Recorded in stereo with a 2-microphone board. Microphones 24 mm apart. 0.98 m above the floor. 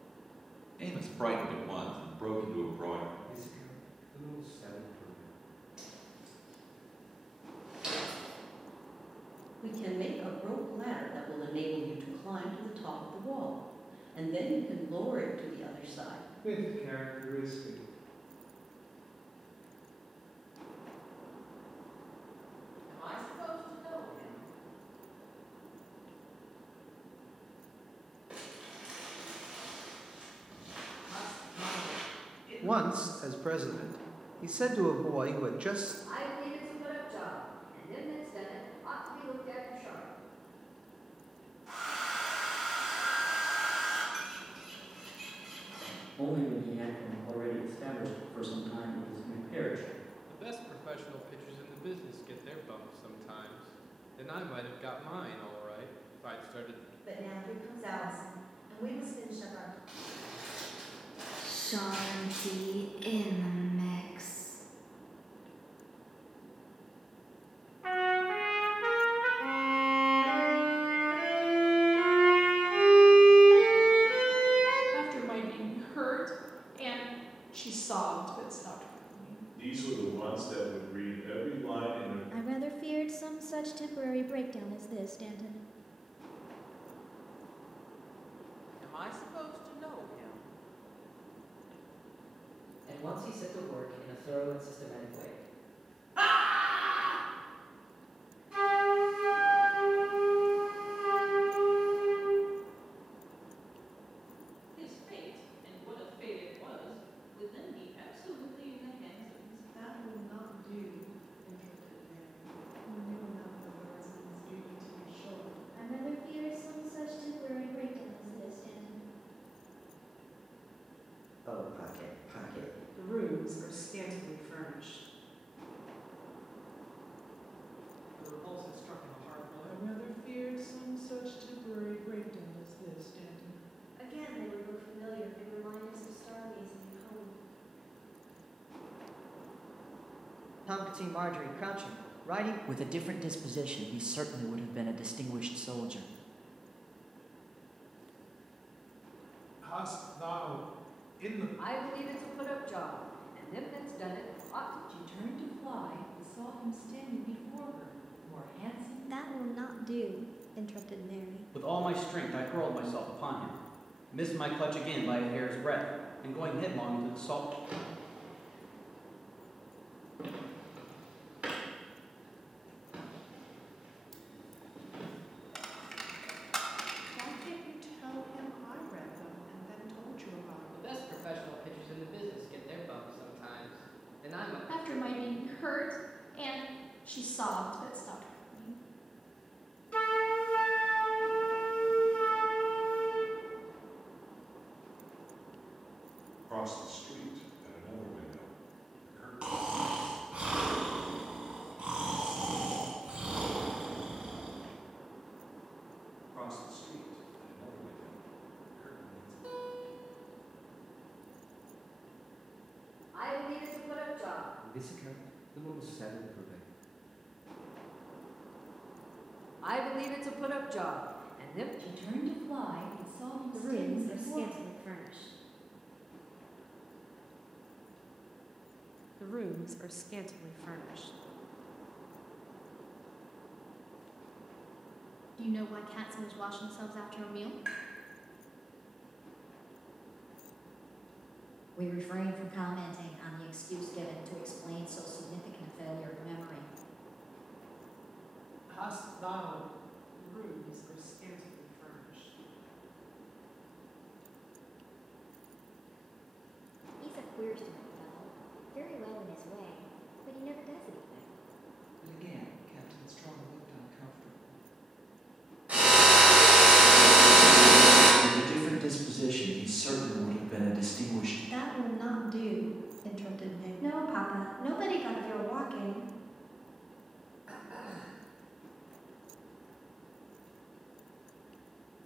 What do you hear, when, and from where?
0.8 s a man speaking: 35° left (ahead or behind), 1.3 m; by 3.0 s 50° right (ahead or behind), 2 m
3.1 s a man speaking: 65° right (ahead or behind), 3 m
5.8 s a whoosh: 30° right (ahead or behind), 2.5 m
9.6 s a woman speaking: 60° right (ahead or behind), 1.5 m
16.4 s a man speaking: 5° left (ahead or behind), 1.8 m
22.9 s a woman speaking: 20° right (ahead or behind), 3.5 m
28.3 s crumpling: 55° right (ahead or behind), 2.0 m
31.0 s a man speaking: 45° left (ahead or behind), 3.5 m
32.6 s a man speaking: 55° right (ahead or behind), 0.6 m
36.0 s a woman speaking: 75° right (ahead or behind), 2.0 m
41.7 s a hair dryer: 5° right (ahead or behind), 1.8 m
44.1 s a bird: 5° right (ahead or behind), 1.3 m
46.2 s a man speaking: centre (ahead or behind), 2 m
50.3 s a man speaking: 10° right (ahead or behind), 0.7 m
57.1 s a woman speaking: 70° right (ahead or behind), 2.5 m
59.9 s crumpling: 25° right (ahead or behind), 2.5 m
61.4 s a woman speaking: 30° left (ahead or behind), 0.8 m
67.8 s a trumpet: 5° right (ahead or behind), 1.0 m
69.4 s a violin: 55° right (ahead or behind), 1.2 m
74.9 s a woman speaking: 25° left (ahead or behind), 1.4 m
79.6 s a man speaking: 50° right (ahead or behind), 3 m
82.3 s a woman speaking: 25° left (ahead or behind), 0.5 m
88.8 s a woman speaking: 5° left (ahead or behind), 0.8 m
92.9 s a man speaking: 10° right (ahead or behind), 2.5 m
96.2 s a scream: 55° right (ahead or behind), 1.1 m
98.5 s a flute: 40° right (ahead or behind), 2.5 m
104.8 s a woman speaking: 20° right (ahead or behind), 3.5 m
109.7 s a woman speaking: 15° right (ahead or behind), 1.9 m
115.7 s a woman speaking: 55° right (ahead or behind), 2.5 m
121.5 s a man speaking: 15° right (ahead or behind), 1.9 m
123.0 s a woman speaking: 5° right (ahead or behind), 1.5 m
128.2 s a man speaking: 80° right, 1.8 m
129.6 s a woman speaking: 30° left (ahead or behind), 1.1 m
134.0 s a woman speaking: 45° right (ahead or behind), 2.5 m
140.7 s a man speaking: 45° right (ahead or behind), 0.7 m
142.7 s a man speaking: 40° right (ahead or behind), 0.6 m
149.6 s a man speaking: 15° left (ahead or behind), 1.3 m
151.6 s a woman speaking: 60° left (ahead or behind), 1.0 m
154.9 s a woman speaking: 40° right (ahead or behind), 1.4 m
159.1 s a woman speaking: 10° right (ahead or behind), 0.6 m
161.5 s a man speaking: 35° left (ahead or behind), 1.0 m
167.5 s a drawer: 75° right (ahead or behind), 1.3 m
174.1 s a dropped coin: 15° left (ahead or behind), 0.7 m
177.2 s a woman speaking: centre (ahead or behind), 1.0 m
180.7 s a man speaking: 50° right (ahead or behind), 1.3 m
184.7 s a woman speaking: 75° left (ahead or behind), 1.3 m
189.9 s a flute: 60° left (ahead or behind), 0.9 m
196.5 s a man speaking: 20° right (ahead or behind), 2.5 m
199.4 s snoring: 55° right (ahead or behind), 1.4 m
206.3 s a man speaking: 10° left (ahead or behind), 1.8 m
209.4 s a guitar: 75° right (ahead or behind), 1.3 m
213.1 s a woman speaking: 65° right (ahead or behind), 2.5 m
214.6 s a man speaking: centre (ahead or behind), 0.8 m
219.6 s a woman speaking: 10° right (ahead or behind), 0.8 m
221.8 s a woman speaking: 75° right (ahead or behind), 1.7 m
223.5 s a woman speaking: 65° right (ahead or behind), 0.6 m
229.2 s a woman speaking: 15° left (ahead or behind), 0.5 m
235.4 s a woman speaking: 15° left (ahead or behind), 1.0 m
237.7 s tapping: 40° right (ahead or behind), 1.5 m
241.8 s a woman speaking: 45° left (ahead or behind), 1.4 m
248.7 s a man speaking: 60° right (ahead or behind), 1.5 m
250.2 s a woman speaking: 70° right (ahead or behind), 1.7 m
257.0 s a woman speaking: 35° left (ahead or behind), 0.5 m
262.0 s a woman speaking: 45° right (ahead or behind), 1.2 m
265.7 s a drill: 80° right, 2.5 m
268.2 s a man speaking: 5° left (ahead or behind), 2.5 m
271.5 s a woman speaking: 10° left (ahead or behind), 1.3 m
273.8 s a woman speaking: 40° left (ahead or behind), 1.5 m
277.5 s throat clearing: 55° right (ahead or behind), 1.2 m